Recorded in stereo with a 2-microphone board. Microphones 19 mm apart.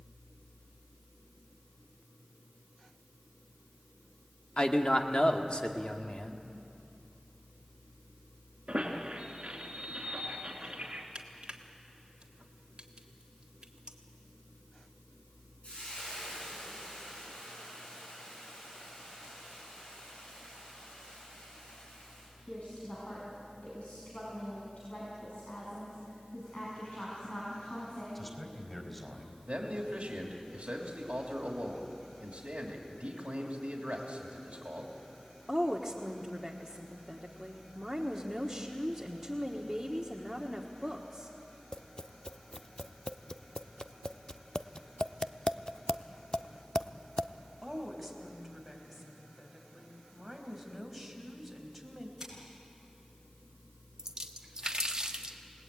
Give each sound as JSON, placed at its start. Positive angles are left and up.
{"t": 4.6, "sound": "a man speaking", "side_deg": 45, "distance_m": 1.6}
{"t": 8.7, "sound": "a squeak", "side_deg": -60, "distance_m": 3.0}
{"t": 11.2, "sound": "crushing", "side_deg": -55, "distance_m": 1.7}
{"t": 15.6, "sound": "frying", "side_deg": 75, "distance_m": 8.0}
{"t": 22.4, "sound": "a woman speaking", "side_deg": 65, "distance_m": 5.5}
{"t": 28.1, "sound": "a man speaking", "side_deg": 20, "distance_m": 4.5}
{"t": 29.4, "sound": "a man speaking", "side_deg": -65, "distance_m": 3.0}
{"t": 35.5, "sound": "a woman speaking", "side_deg": 0, "distance_m": 1.4}
{"t": 41.7, "sound": "tapping", "side_deg": 30, "distance_m": 0.5}
{"t": 47.6, "sound": "a woman speaking", "side_deg": -10, "distance_m": 3.5}
{"t": 52.2, "sound": "scissors", "side_deg": -30, "distance_m": 7.0}
{"t": 54.0, "sound": "a splash", "side_deg": -40, "distance_m": 1.3}